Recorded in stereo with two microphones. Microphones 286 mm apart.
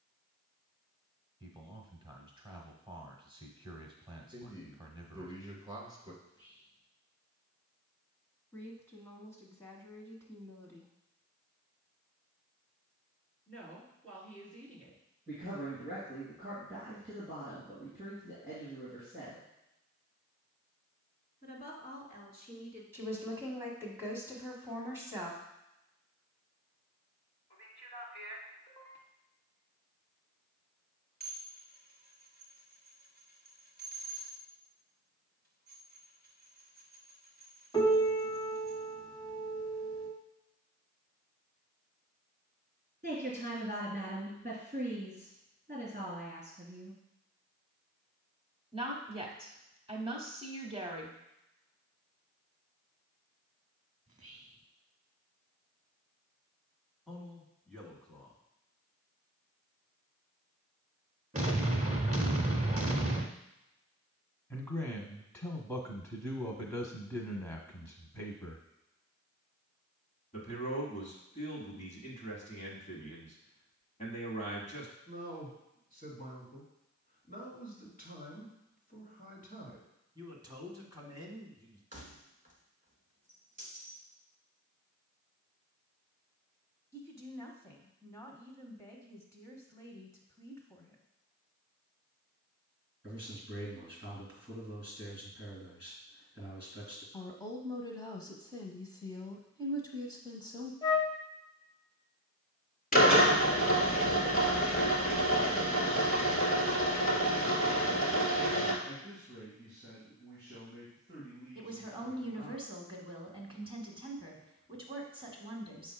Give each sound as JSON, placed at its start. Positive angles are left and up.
{"t": 1.4, "sound": "a man speaking", "side_deg": -15, "distance_m": 1.1}
{"t": 4.3, "sound": "a man speaking", "side_deg": -15, "distance_m": 1.9}
{"t": 6.2, "sound": "whispering", "side_deg": -5, "distance_m": 2.0}
{"t": 8.5, "sound": "a woman speaking", "side_deg": 10, "distance_m": 1.4}
{"t": 13.5, "sound": "a woman speaking", "side_deg": 5, "distance_m": 2.5}
{"t": 15.3, "sound": "a man speaking", "side_deg": -15, "distance_m": 3.0}
{"t": 21.4, "sound": "a woman speaking", "side_deg": 25, "distance_m": 1.8}
{"t": 22.9, "sound": "a woman speaking", "side_deg": -10, "distance_m": 1.6}
{"t": 27.5, "sound": "a man speaking", "side_deg": 20, "distance_m": 1.9}
{"t": 31.2, "sound": "dishes clattering", "side_deg": 30, "distance_m": 1.4}
{"t": 37.7, "sound": "a piano", "side_deg": 15, "distance_m": 1.6}
{"t": 43.0, "sound": "a woman speaking", "side_deg": -25, "distance_m": 2.5}
{"t": 48.7, "sound": "a woman speaking", "side_deg": -20, "distance_m": 1.0}
{"t": 54.1, "sound": "whispering", "side_deg": -25, "distance_m": 1.2}
{"t": 57.1, "sound": "a man speaking", "side_deg": 0, "distance_m": 1.7}
{"t": 61.3, "sound": "an explosion", "side_deg": -25, "distance_m": 0.6}
{"t": 64.5, "sound": "a man speaking", "side_deg": 5, "distance_m": 1.0}
{"t": 70.3, "sound": "a man speaking", "side_deg": 25, "distance_m": 1.5}
{"t": 75.1, "sound": "a man speaking", "side_deg": 30, "distance_m": 1.9}
{"t": 80.2, "sound": "a man speaking", "side_deg": -15, "distance_m": 1.4}
{"t": 81.9, "sound": "keys jangling", "side_deg": -25, "distance_m": 1.4}
{"t": 86.9, "sound": "a woman speaking", "side_deg": 10, "distance_m": 1.1}
{"t": 93.0, "sound": "a man speaking", "side_deg": -20, "distance_m": 3.0}
{"t": 97.1, "sound": "a woman speaking", "side_deg": 15, "distance_m": 1.0}
{"t": 100.8, "sound": "a flute", "side_deg": 15, "distance_m": 1.0}
{"t": 102.9, "sound": "a drill", "side_deg": 30, "distance_m": 1.6}
{"t": 108.8, "sound": "a man speaking", "side_deg": -15, "distance_m": 2.0}
{"t": 111.5, "sound": "a woman speaking", "side_deg": -20, "distance_m": 1.5}